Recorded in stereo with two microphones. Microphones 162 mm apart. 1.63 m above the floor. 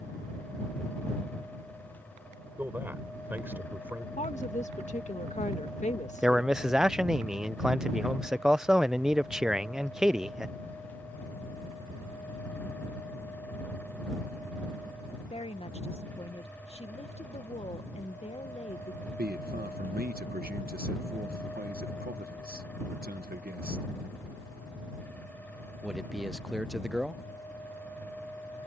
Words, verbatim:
Know that, thanks to her friend. Hogs of this particular kind are famous. There were Missus Ash and Amy, inclined to be homesick also and in need of cheering, and Katie. Very much disappointed, she lifted the wool, and there lay the... Be it far from me to presume to set forth the ways of Providence, returned her guest. Would it be as clear to the girl?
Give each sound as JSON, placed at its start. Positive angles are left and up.
{"t": 2.6, "sound": "a man speaking", "side_deg": -10}
{"t": 4.2, "sound": "a woman speaking", "side_deg": 50}
{"t": 6.2, "sound": "a man speaking", "side_deg": -5}
{"t": 15.3, "sound": "a woman speaking", "side_deg": 40}
{"t": 19.2, "sound": "a man speaking", "side_deg": -75}
{"t": 25.8, "sound": "a man speaking", "side_deg": -5}